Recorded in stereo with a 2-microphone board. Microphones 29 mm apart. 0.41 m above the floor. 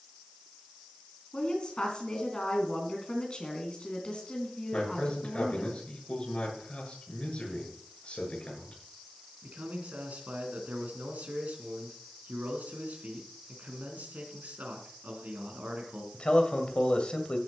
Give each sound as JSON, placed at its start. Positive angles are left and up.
{"t": 1.3, "sound": "a woman speaking", "side_deg": 35, "distance_m": 3.5}
{"t": 4.7, "sound": "a man speaking", "side_deg": 40, "distance_m": 7.5}
{"t": 9.4, "sound": "a man speaking", "side_deg": -75, "distance_m": 4.0}
{"t": 16.1, "sound": "a man speaking", "side_deg": 35, "distance_m": 2.0}